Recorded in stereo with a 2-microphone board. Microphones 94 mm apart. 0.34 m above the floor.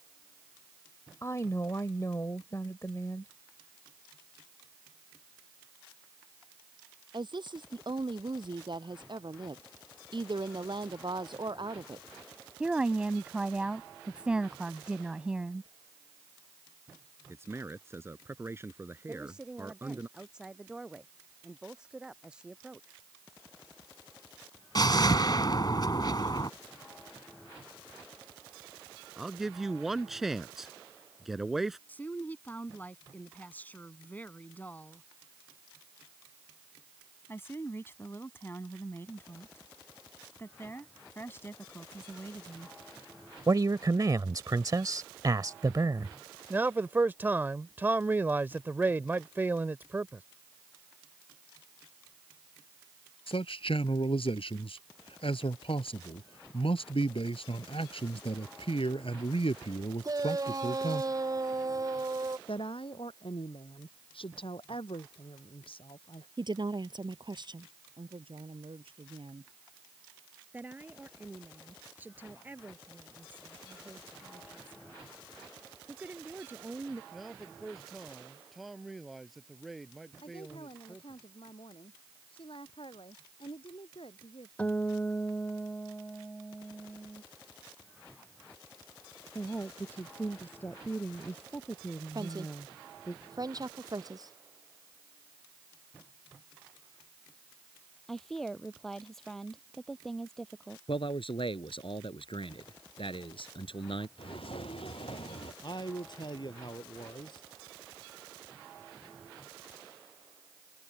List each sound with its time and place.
1.2 s a woman speaking: 30° left (ahead or behind)
7.1 s a woman speaking: 55° right (ahead or behind)
12.6 s a woman speaking: 10° right (ahead or behind)
17.3 s a man speaking: 30° right (ahead or behind)
19.1 s a woman speaking: 10° right (ahead or behind)
24.8 s a whoosh: 50° left (ahead or behind)
29.2 s a man speaking: centre (ahead or behind)
31.9 s a woman speaking: 20° left (ahead or behind)
37.3 s a woman speaking: 25° left (ahead or behind)
43.5 s a woman speaking: 40° right (ahead or behind)
46.5 s a man speaking: 25° right (ahead or behind)
53.3 s a man speaking: 75° left (ahead or behind)
60.0 s a shout: 40° right (ahead or behind)
62.5 s a woman speaking: 70° left (ahead or behind)
66.4 s a woman speaking: 55° right (ahead or behind)
68.0 s a woman speaking: 70° right (ahead or behind)
70.5 s a woman speaking: 20° right (ahead or behind)
77.1 s a man speaking: centre (ahead or behind)
80.2 s a woman speaking: 75° left (ahead or behind)
84.6 s a guitar: 15° left (ahead or behind)
89.3 s a woman speaking: 20° left (ahead or behind)
92.2 s a woman speaking: 45° right (ahead or behind)
98.1 s a woman speaking: 5° left (ahead or behind)
100.9 s a man speaking: 65° left (ahead or behind)
104.2 s footsteps: 75° left (ahead or behind)
105.6 s a man speaking: 55° left (ahead or behind)